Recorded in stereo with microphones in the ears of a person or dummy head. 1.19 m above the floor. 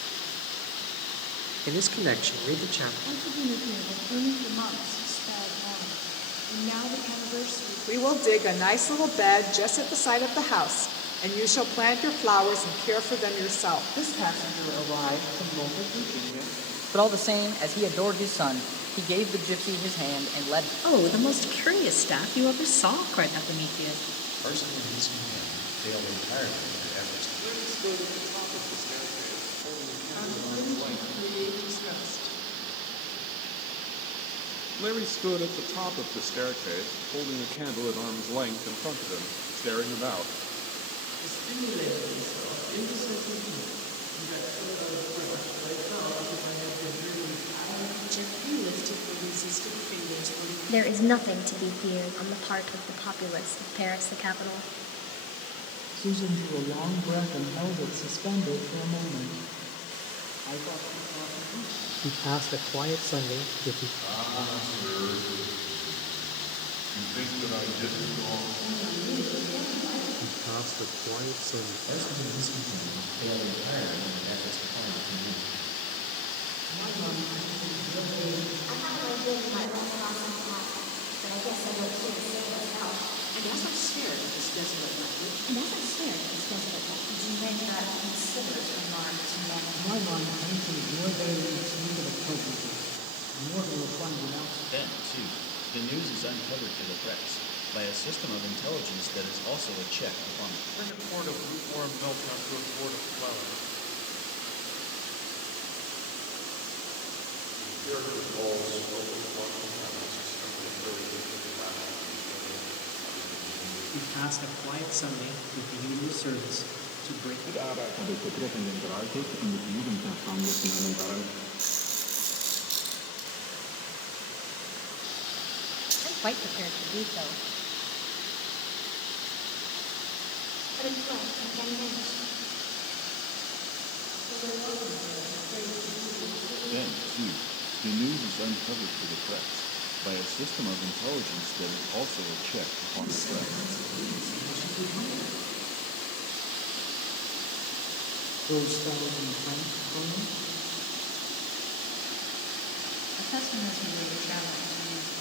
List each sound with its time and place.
1.7 s a man speaking: 45° right (ahead or behind), 0.6 m; by 3.0 s 70° right (ahead or behind), 1.3 m
3.0 s a woman speaking: 35° right (ahead or behind), 1.3 m
4.4 s a woman speaking: 85° left, 2 m
7.9 s a woman speaking: 20° left (ahead or behind), 0.7 m
13.9 s a woman speaking: 25° left (ahead or behind), 2 m
16.9 s a man speaking: 15° right (ahead or behind), 0.7 m
20.8 s a woman speaking: 70° left (ahead or behind), 1.0 m
24.4 s a man speaking: 65° left (ahead or behind), 2 m
27.4 s a man speaking: 40° right (ahead or behind), 3 m
30.1 s a woman speaking: 65° left (ahead or behind), 3 m
34.8 s a man speaking: 10° right (ahead or behind), 0.7 m
41.2 s a woman speaking: 65° right (ahead or behind), 5 m
47.9 s a woman speaking: 50° right (ahead or behind), 2 m
50.7 s a woman speaking: 55° left (ahead or behind), 1.0 m
56.0 s a woman speaking: 25° left (ahead or behind), 1.7 m
60.5 s a man speaking: 30° left (ahead or behind), 2.5 m
62.0 s a man speaking: 25° left (ahead or behind), 0.6 m
64.0 s a man speaking: 60° left (ahead or behind), 6 m
68.6 s a woman speaking: 70° left (ahead or behind), 6.5 m
70.2 s a man speaking: 60° right (ahead or behind), 0.5 m
71.9 s a man speaking: 70° right (ahead or behind), 4.5 m
76.6 s a man speaking: 45° right (ahead or behind), 6.5 m
78.7 s a woman speaking: 60° left (ahead or behind), 5.5 m
83.3 s a woman speaking: 85° left, 2.5 m
85.5 s a woman speaking: 30° right (ahead or behind), 1.9 m
87.1 s a woman speaking: 55° left (ahead or behind), 5 m
89.7 s a man speaking: 20° right (ahead or behind), 1.9 m
94.7 s a man speaking: 50° left (ahead or behind), 1.3 m
100.8 s a man speaking: 65° left (ahead or behind), 1.7 m
107.6 s a man speaking: 25° right (ahead or behind), 8 m
113.9 s a man speaking: 55° left (ahead or behind), 2.5 m
117.5 s a man speaking: centre (ahead or behind), 1.1 m
120.3 s a camera shutter: 5° right (ahead or behind), 3 m
126.0 s a woman speaking: 5° left (ahead or behind), 1.3 m
130.8 s a woman speaking: 60° left (ahead or behind), 3.5 m
134.3 s a woman speaking: 15° left (ahead or behind), 5.5 m
136.7 s a man speaking: 35° right (ahead or behind), 0.6 m
142.9 s a man speaking: 80° left, 7.5 m
148.5 s a man speaking: 55° left (ahead or behind), 2.5 m
153.2 s a woman speaking: 60° left (ahead or behind), 2.5 m